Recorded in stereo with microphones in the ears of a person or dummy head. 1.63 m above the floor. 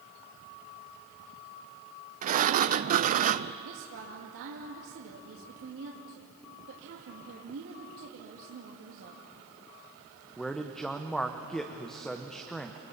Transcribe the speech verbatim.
This brought on a dialogue of civilities between the other two, but Catherine cared neither the particulars nor the result. Where did John Mark get his sudden strength?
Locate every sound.
2.2 s a sliding door: 45° right (ahead or behind), 0.6 m
3.6 s a woman speaking: 70° right (ahead or behind), 2 m
10.4 s a man speaking: centre (ahead or behind), 1.0 m